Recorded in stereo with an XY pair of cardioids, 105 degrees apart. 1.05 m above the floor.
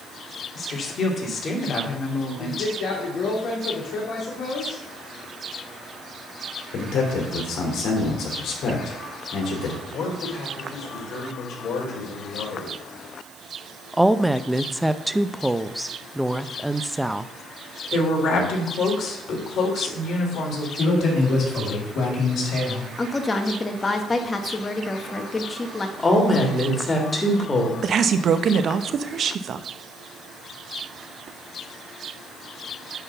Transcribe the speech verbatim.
Mister Skeelty stared at him a moment. You kicked out your girlfriend for the trip, I suppose? The detective, with some semblance of respect, mentioned that one of the packages was very much larger than the other. All magnets have two poles, north and south. They were wrapped in cloaks, but cloaks and uniforms. He looked at me wistfully, wagging his tail. Uncle John had been advised by Patsy where to go for a good cheap lecture. All magnets have two poles. But has he broken it off with her, she thought.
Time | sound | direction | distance
0.6 | a woman speaking | 45° left | 2.5 m
2.4 | a woman speaking | 65° left | 3 m
6.7 | a man speaking | 70° left | 3.5 m
9.9 | a man speaking | 65° left | 5 m
13.9 | a woman speaking | 5° right | 0.6 m
17.9 | a woman speaking | 60° left | 3 m
20.8 | a man speaking | 55° left | 5 m
23.0 | a woman speaking | 25° left | 1.4 m
26.0 | a woman speaking | 20° left | 3 m
27.8 | a woman speaking | 55° right | 0.8 m